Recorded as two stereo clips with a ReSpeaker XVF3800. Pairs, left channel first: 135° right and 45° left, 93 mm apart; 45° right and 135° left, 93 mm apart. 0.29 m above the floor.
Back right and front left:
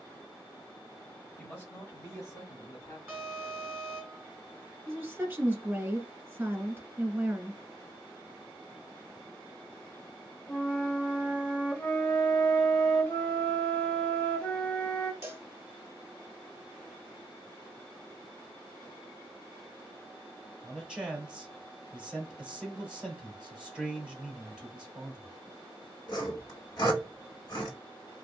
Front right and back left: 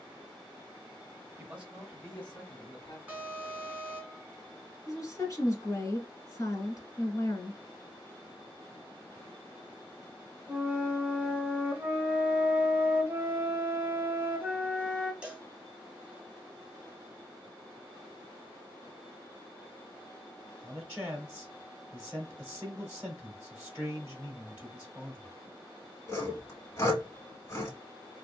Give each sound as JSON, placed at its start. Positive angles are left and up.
{"t": 1.4, "sound": "a man speaking", "azimuth_deg": 175, "distance_m": 1.0}
{"t": 3.1, "sound": "an alarm", "azimuth_deg": 90, "distance_m": 1.8}
{"t": 4.9, "sound": "a woman speaking", "azimuth_deg": -20, "distance_m": 1.2}
{"t": 10.5, "sound": "a flute", "azimuth_deg": 180, "distance_m": 0.8}
{"t": 15.2, "sound": "a cowbell", "azimuth_deg": 75, "distance_m": 0.9}
{"t": 20.6, "sound": "a man speaking", "azimuth_deg": 115, "distance_m": 1.0}
{"t": 26.1, "sound": "sawing", "azimuth_deg": -105, "distance_m": 1.6}